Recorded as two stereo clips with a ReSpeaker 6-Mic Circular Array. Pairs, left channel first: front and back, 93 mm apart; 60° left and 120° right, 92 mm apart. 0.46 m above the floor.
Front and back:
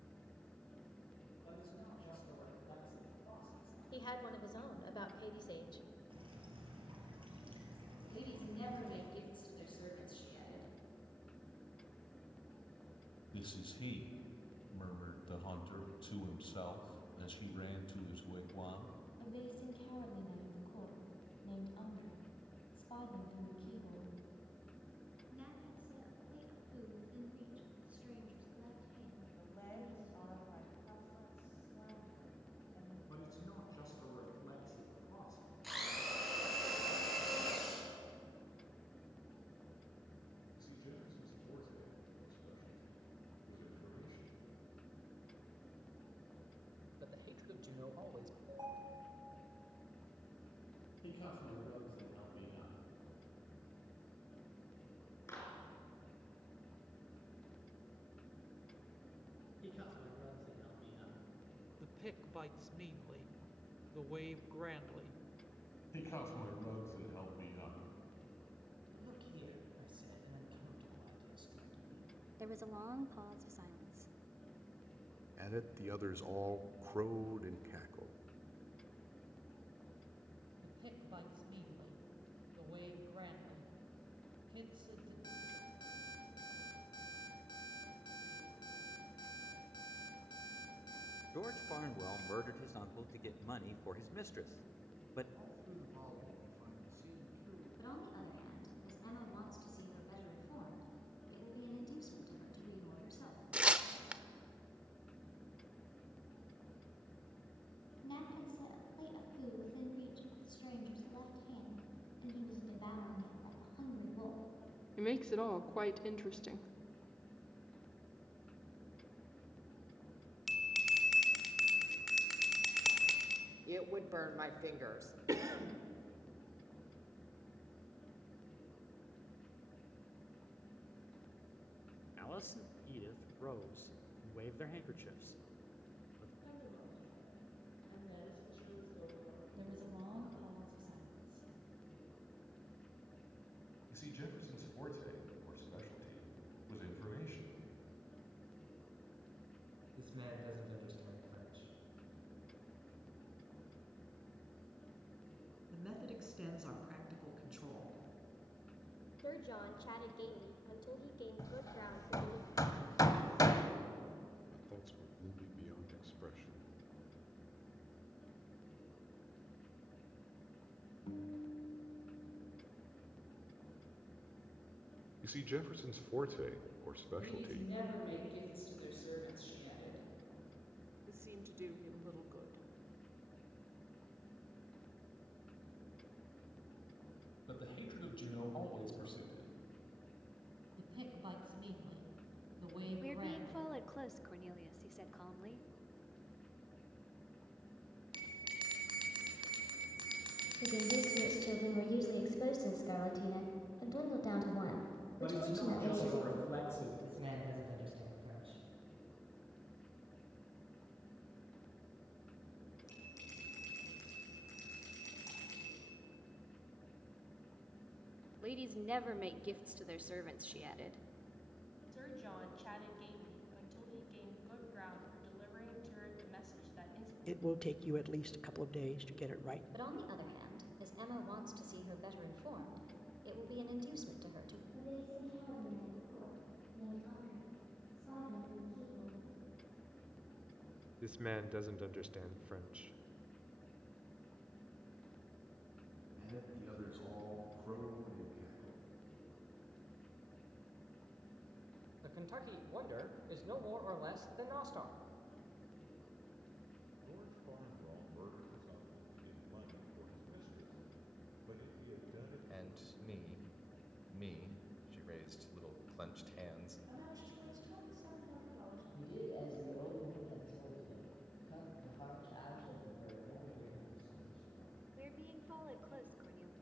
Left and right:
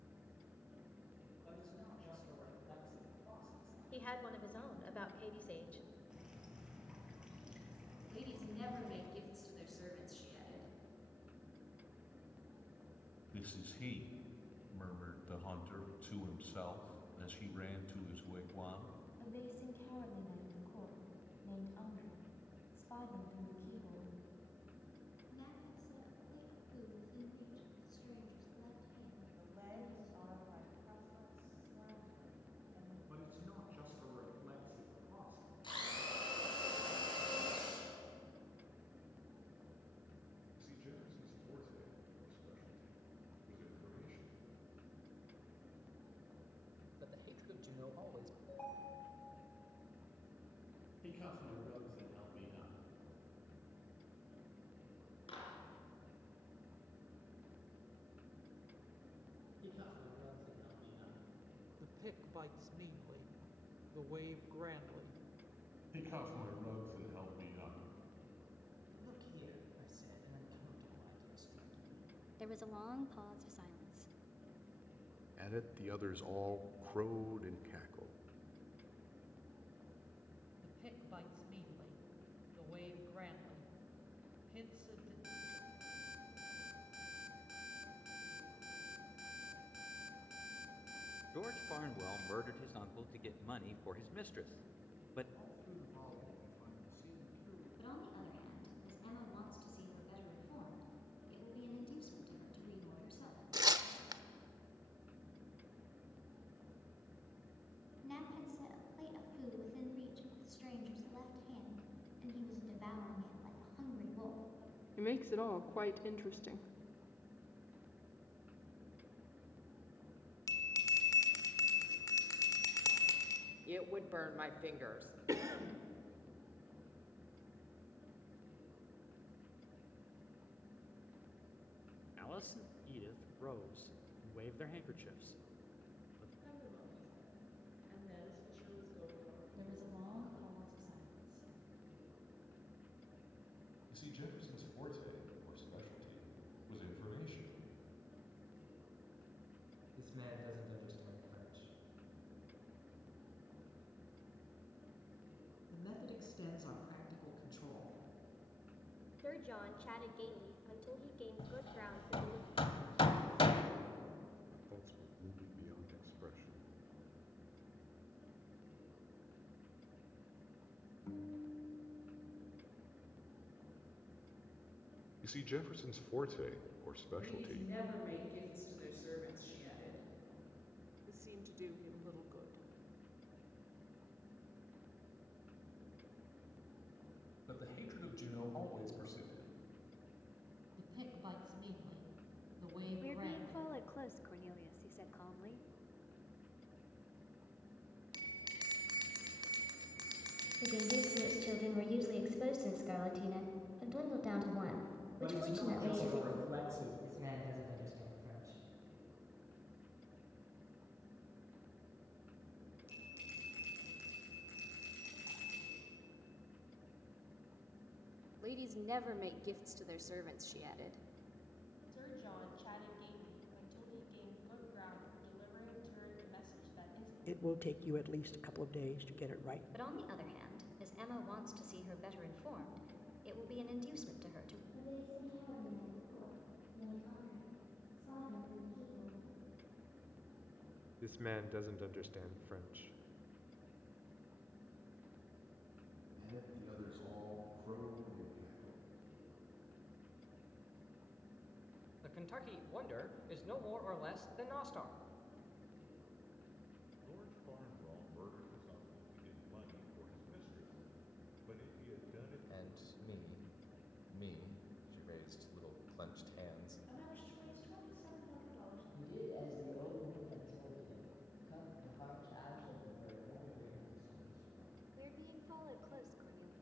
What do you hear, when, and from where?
1.4 s a man speaking: 20° right, 9 m
3.9 s a woman speaking: 10° right, 1.9 m
6.1 s dripping: 160° left, 3.5 m
8.1 s a woman speaking: 30° right, 6.5 m
13.3 s a man speaking: 10° right, 2 m
19.2 s a woman speaking: 5° right, 3.5 m
25.3 s a woman speaking: 105° left, 4.5 m
29.4 s a woman speaking: 60° right, 2.5 m
33.1 s a man speaking: 50° right, 4 m
35.6 s a blender: 90° left, 7 m
40.6 s a man speaking: 40° right, 7.5 m
47.0 s a man speaking: 150° right, 1.8 m
48.5 s a ringtone: 135° left, 4.5 m
51.0 s a man speaking: 20° right, 8 m
55.3 s a clap: 60° left, 5.5 m
59.6 s a man speaking: 85° right, 7 m
61.8 s a man speaking: 95° right, 1.0 m
65.9 s a man speaking: 60° right, 3.5 m
68.9 s a man speaking: 160° right, 4 m
72.4 s a woman speaking: 165° left, 0.8 m
75.4 s a man speaking: 170° right, 0.8 m
80.6 s a man speaking: 165° left, 2.5 m
85.2 s an alarm clock: 35° right, 2.5 m
91.3 s a man speaking: 5° left, 0.8 m
95.3 s a man speaking: 120° left, 3.5 m
97.8 s a woman speaking: 45° left, 5 m
103.5 s tearing paper: 110° right, 0.9 m
108.0 s a woman speaking: 30° right, 4.5 m
115.0 s a woman speaking: 70° left, 0.9 m
120.5 s a bell: 90° left, 1.5 m
123.7 s a woman speaking: 175° right, 1.2 m
125.3 s a cough: 150° right, 1.6 m
132.2 s a man speaking: 20° left, 0.8 m
136.4 s a woman speaking: 30° right, 8 m
139.6 s a woman speaking: 155° right, 2.5 m
143.9 s a man speaking: 60° left, 3.5 m
150.0 s a man speaking: 155° right, 4 m
155.7 s a man speaking: 100° left, 4 m
159.2 s a woman speaking: 15° right, 1.2 m
161.4 s hammering: 50° left, 1.2 m
164.5 s a man speaking: 90° right, 1.3 m
171.1 s a guitar: 5° left, 2.5 m
175.2 s a man speaking: 125° left, 1.2 m
177.2 s a woman speaking: 5° right, 8 m
181.1 s a woman speaking: 145° right, 1.5 m
187.5 s a man speaking: 15° left, 3 m
190.8 s a man speaking: 155° right, 3.5 m
193.0 s a woman speaking: 85° left, 0.8 m
198.1 s a bell: 155° right, 2 m
200.6 s a woman speaking: 40° right, 2.5 m
205.2 s a man speaking: 60° right, 7.5 m
207.0 s a man speaking: 170° right, 3.5 m
212.9 s a bell: 55° right, 7.5 m
218.4 s a woman speaking: 115° right, 0.9 m
221.9 s a woman speaking: 85° left, 3.5 m
227.3 s a man speaking: 70° left, 0.7 m
229.7 s a woman speaking: 160° left, 2.5 m
234.7 s a woman speaking: 85° left, 9 m
241.0 s a man speaking: 130° right, 0.8 m
246.2 s a man speaking: 110° right, 4 m
252.0 s a man speaking: 145° left, 1.4 m
257.1 s a man speaking: 165° left, 1.9 m
262.5 s a man speaking: 95° left, 1.7 m
266.9 s a woman speaking: 130° left, 8 m
268.9 s a man speaking: 25° left, 3 m
273.2 s a man speaking: 15° left, 4.5 m
275.0 s a woman speaking: 120° right, 1.6 m